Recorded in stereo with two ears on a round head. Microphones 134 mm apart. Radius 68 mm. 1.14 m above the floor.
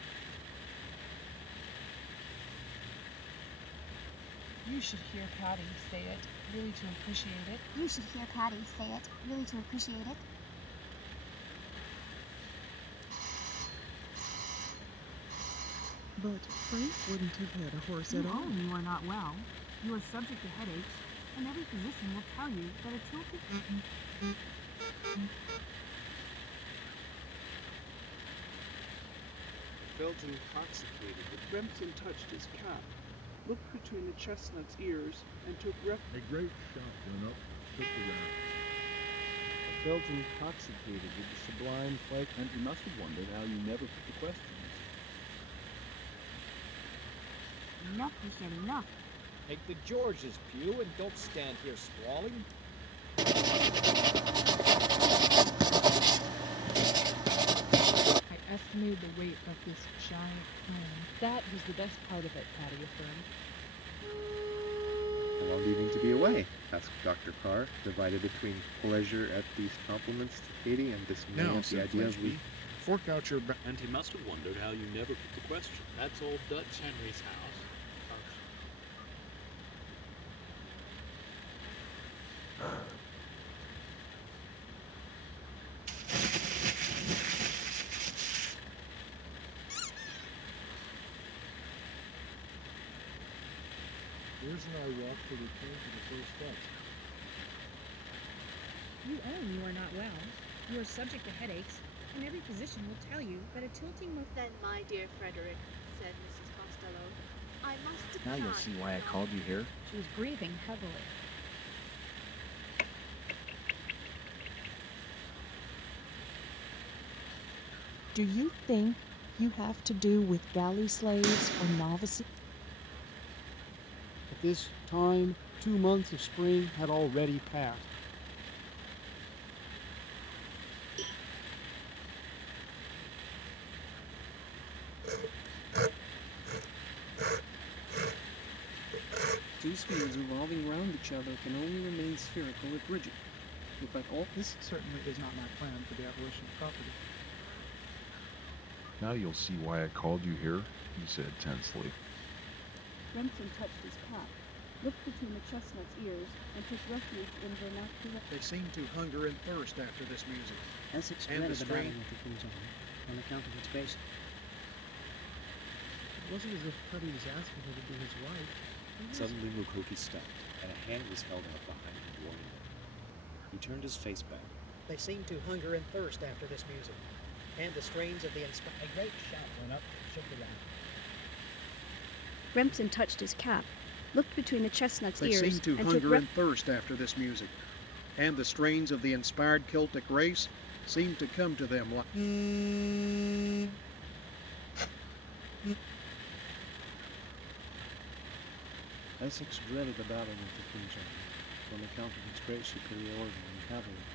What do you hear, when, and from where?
4.7 s a woman speaking: 45° left (ahead or behind)
7.8 s a woman speaking: 25° left (ahead or behind)
13.1 s a doorbell: 60° right (ahead or behind)
16.2 s a woman speaking: 25° right (ahead or behind)
18.1 s a woman speaking: 15° left (ahead or behind)
23.5 s an alarm: 75° right (ahead or behind)
29.8 s a man speaking: 65° right (ahead or behind)
31.5 s a woman speaking: 60° right (ahead or behind)
36.1 s a man speaking: 80° right
37.8 s a trumpet: 65° right (ahead or behind)
39.7 s a man speaking: 50° right (ahead or behind)
42.4 s a man speaking: 40° right (ahead or behind)
47.8 s a woman speaking: 15° right (ahead or behind)
49.5 s a man speaking: 40° right (ahead or behind)
53.2 s writing: 30° right (ahead or behind)
58.3 s a woman speaking: 75° left (ahead or behind)
61.2 s a woman speaking: 40° left (ahead or behind)
64.0 s a violin: 25° right (ahead or behind)
65.4 s a man speaking: 80° right
71.3 s a man speaking: 70° right (ahead or behind)
73.6 s a man speaking: 70° right (ahead or behind)
75.9 s a man speaking: 50° left (ahead or behind)
82.6 s breathing: 20° left (ahead or behind)
85.9 s crumpling: 55° right (ahead or behind)
89.7 s a squeak: 85° left
94.4 s a man speaking: 65° right (ahead or behind)
99.0 s a woman speaking: 50° right (ahead or behind)
104.3 s a woman speaking: 75° right (ahead or behind)
108.2 s a man speaking: 10° left (ahead or behind)
109.9 s a woman speaking: 15° right (ahead or behind)
112.8 s a crack: 60° left (ahead or behind)
118.2 s a woman speaking: 25° left (ahead or behind)
121.2 s a pop: 85° right
124.3 s a man speaking: 35° left (ahead or behind)
131.0 s a cowbell: 55° right (ahead or behind)
135.0 s sawing: 75° right (ahead or behind)
139.6 s a man speaking: 45° left (ahead or behind)
144.3 s a man speaking: 65° left (ahead or behind)
149.0 s a man speaking: 10° right (ahead or behind)
153.1 s a woman speaking: 40° left (ahead or behind)
158.3 s a man speaking: 70° right (ahead or behind)
160.9 s a man speaking: 75° left (ahead or behind)
166.2 s a man speaking: 35° right (ahead or behind)
169.1 s a man speaking: 45° right (ahead or behind)
174.9 s a man speaking: 50° right (ahead or behind)
178.8 s a man speaking: 60° left (ahead or behind)
182.6 s a woman speaking: 60° left (ahead or behind)
185.2 s a man speaking: 85° left
192.1 s a phone buzzing: 40° left (ahead or behind)
194.8 s a whoosh: 65° left (ahead or behind)
199.2 s a man speaking: 45° right (ahead or behind)